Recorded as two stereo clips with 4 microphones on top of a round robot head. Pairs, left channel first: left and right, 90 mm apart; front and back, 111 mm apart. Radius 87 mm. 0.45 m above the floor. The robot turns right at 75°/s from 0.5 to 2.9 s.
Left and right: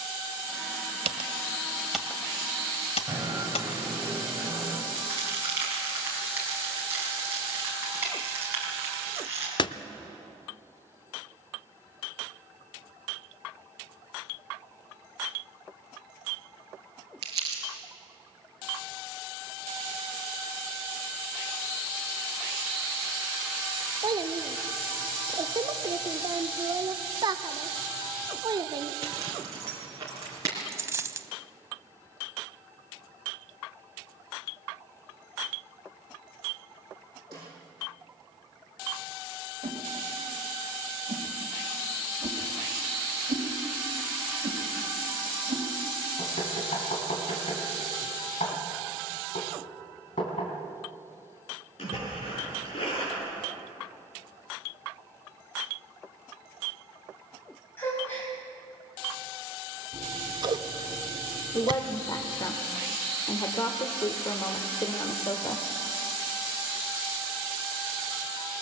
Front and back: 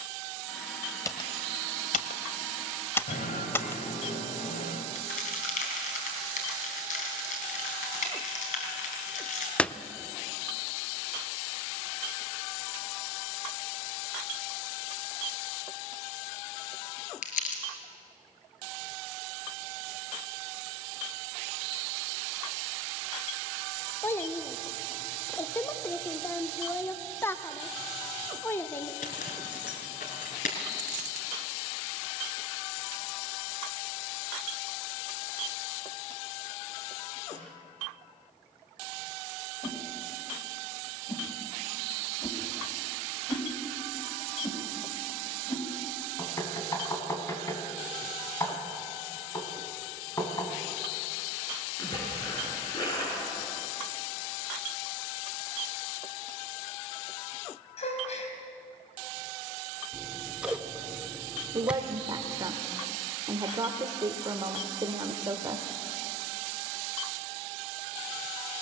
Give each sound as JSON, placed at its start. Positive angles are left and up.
{"t": 1.1, "sound": "typing on a keyboard", "azimuth_deg": -70, "distance_m": 0.8}
{"t": 3.1, "sound": "knocking", "azimuth_deg": -20, "distance_m": 2.5}
{"t": 5.0, "sound": "a crack", "azimuth_deg": -20, "distance_m": 4.5}
{"t": 9.6, "sound": "a door slam", "azimuth_deg": 75, "distance_m": 0.7}
{"t": 17.2, "sound": "crumpling", "azimuth_deg": -30, "distance_m": 2.5}
{"t": 24.0, "sound": "a child speaking", "azimuth_deg": -70, "distance_m": 0.9}
{"t": 29.0, "sound": "a zipper", "azimuth_deg": -25, "distance_m": 3.0}
{"t": 30.6, "sound": "a dropped coin", "azimuth_deg": -150, "distance_m": 0.8}
{"t": 37.3, "sound": "a snare drum", "azimuth_deg": -30, "distance_m": 8.5}
{"t": 39.6, "sound": "a whoosh", "azimuth_deg": -50, "distance_m": 3.0}
{"t": 46.2, "sound": "knocking", "azimuth_deg": 60, "distance_m": 3.0}
{"t": 51.8, "sound": "a splash", "azimuth_deg": 55, "distance_m": 7.5}
{"t": 57.8, "sound": "a gasp", "azimuth_deg": 20, "distance_m": 3.5}
{"t": 59.9, "sound": "scissors", "azimuth_deg": -105, "distance_m": 1.0}
{"t": 61.5, "sound": "a woman speaking", "azimuth_deg": 130, "distance_m": 1.3}